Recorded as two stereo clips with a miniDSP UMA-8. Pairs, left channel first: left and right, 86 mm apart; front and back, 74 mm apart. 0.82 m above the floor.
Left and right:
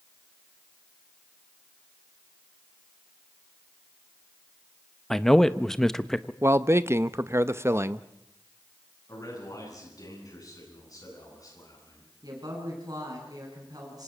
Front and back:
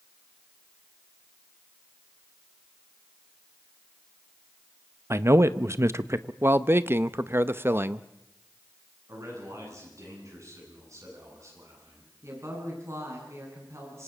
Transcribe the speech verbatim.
I know it was Mister Pickwick. While baking, prepare the filling. A red light's a danger signal, said Alice, laughing. The above reply, we are compelled to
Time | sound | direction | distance
5.1 | a man speaking | 170° left | 0.8 m
6.4 | a man speaking | 135° right | 0.8 m
9.1 | a man speaking | 135° left | 10 m
12.2 | a woman speaking | 130° right | 9 m